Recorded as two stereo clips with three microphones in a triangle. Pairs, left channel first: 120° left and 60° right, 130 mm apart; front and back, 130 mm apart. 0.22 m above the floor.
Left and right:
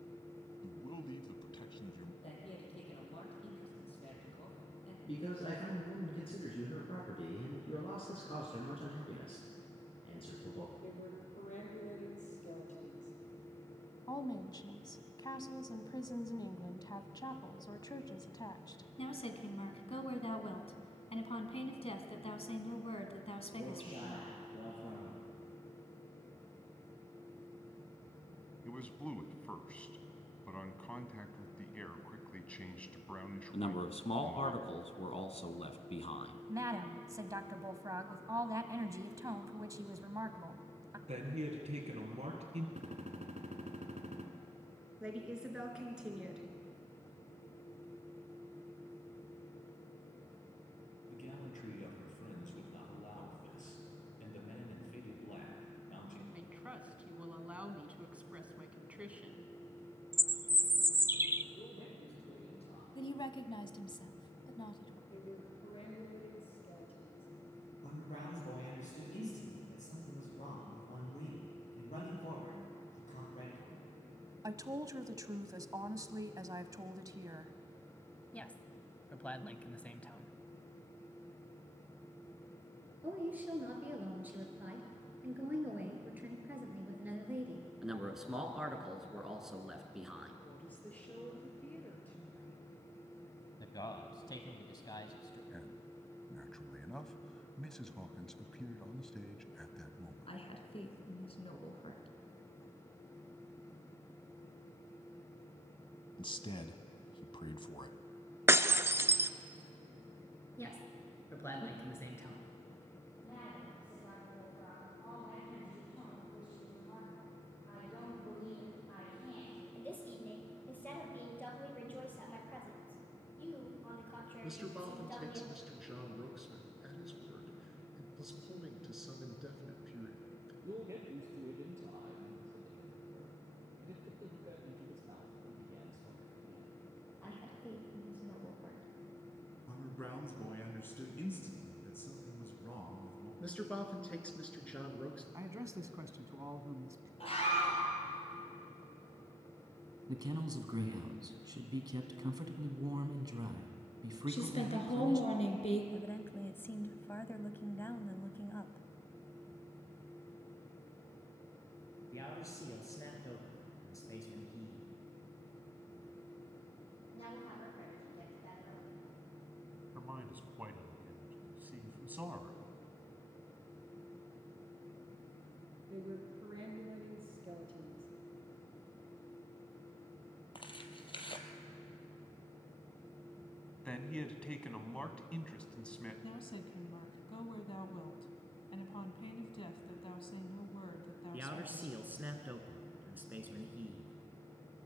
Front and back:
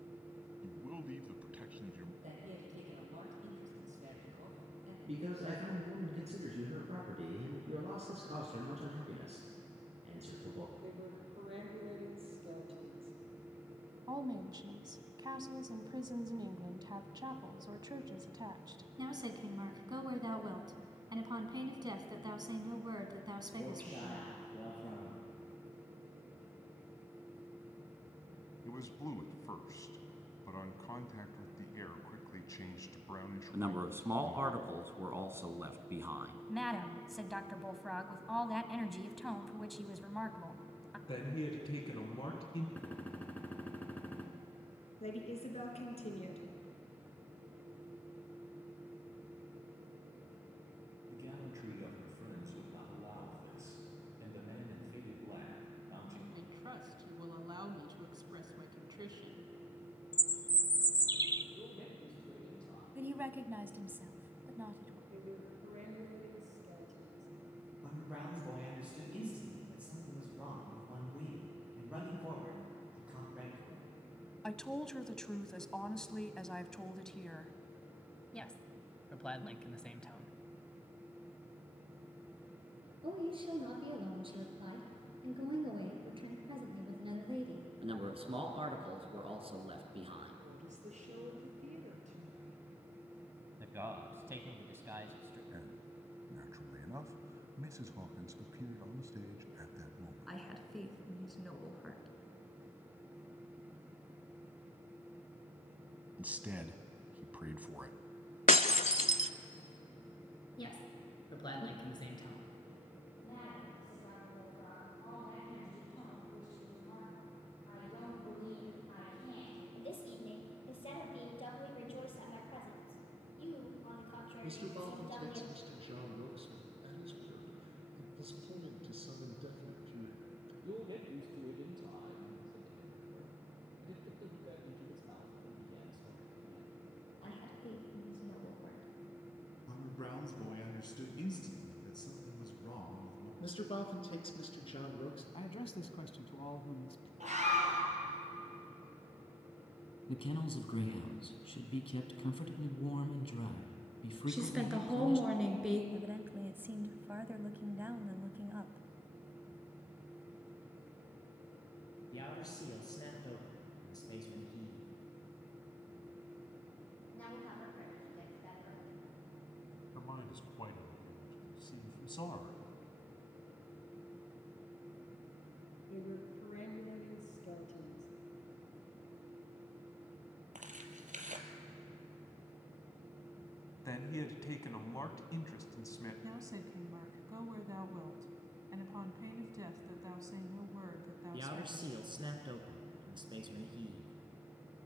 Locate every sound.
0.6 s a man speaking: 105° left, 1.2 m
2.2 s a man speaking: 160° left, 6.5 m
5.1 s a man speaking: 160° left, 3.5 m
10.8 s a woman speaking: 140° left, 5 m
14.1 s a woman speaking: 150° left, 1.2 m
19.0 s a woman speaking: 135° left, 1.9 m
23.5 s a man speaking: 75° left, 4 m
28.6 s a man speaking: 45° left, 1.4 m
33.5 s a man speaking: 115° left, 1.6 m
36.5 s a woman speaking: 90° right, 1.3 m
41.1 s a man speaking: 50° right, 2.5 m
42.8 s a gunshot: 75° right, 1.8 m
45.0 s a woman speaking: 25° left, 3.5 m
51.1 s a man speaking: 115° left, 5.5 m
56.3 s a woman speaking: 135° right, 2 m
60.1 s a bird: 130° right, 0.5 m
61.5 s a man speaking: 80° left, 8.5 m
63.0 s a woman speaking: 115° left, 1.2 m
65.1 s a woman speaking: 160° left, 4.5 m
67.8 s a man speaking: 100° left, 9.5 m
74.4 s a woman speaking: 80° right, 1.1 m
78.3 s a woman speaking: 65° left, 1.0 m
83.0 s a woman speaking: 135° right, 4 m
87.8 s a man speaking: 145° right, 2.5 m
90.4 s a woman speaking: 165° right, 4.5 m
93.6 s a man speaking: 125° left, 1.1 m
95.5 s a man speaking: 160° right, 1.2 m
100.3 s a woman speaking: 90° left, 2.5 m
106.2 s a man speaking: 105° left, 1.2 m
108.5 s breaking glass: 10° left, 0.6 m
110.6 s a woman speaking: 50° left, 4 m
113.2 s a woman speaking: 60° left, 8.5 m
119.8 s a woman speaking: 40° left, 5 m
124.4 s a man speaking: 145° right, 3.5 m
130.6 s a man speaking: 130° right, 3.5 m
137.2 s a woman speaking: 45° left, 6.5 m
139.7 s a man speaking: 50° left, 3 m
143.4 s a man speaking: 40° left, 2.5 m
145.3 s a man speaking: straight ahead, 1.4 m
147.2 s a scream: 160° left, 5 m
150.1 s a man speaking: 15° right, 2 m
154.3 s a woman speaking: 95° left, 3 m
155.9 s a woman speaking: 145° left, 1.0 m
162.1 s a man speaking: 55° left, 5 m
167.1 s a woman speaking: 75° left, 10 m
169.9 s a man speaking: 10° left, 1.8 m
175.9 s a woman speaking: 5° left, 2.5 m
180.6 s tearing paper: 170° left, 1.6 m
183.8 s a man speaking: 45° left, 1.7 m
186.2 s a woman speaking: 130° left, 1.4 m
191.3 s a man speaking: 135° right, 2.5 m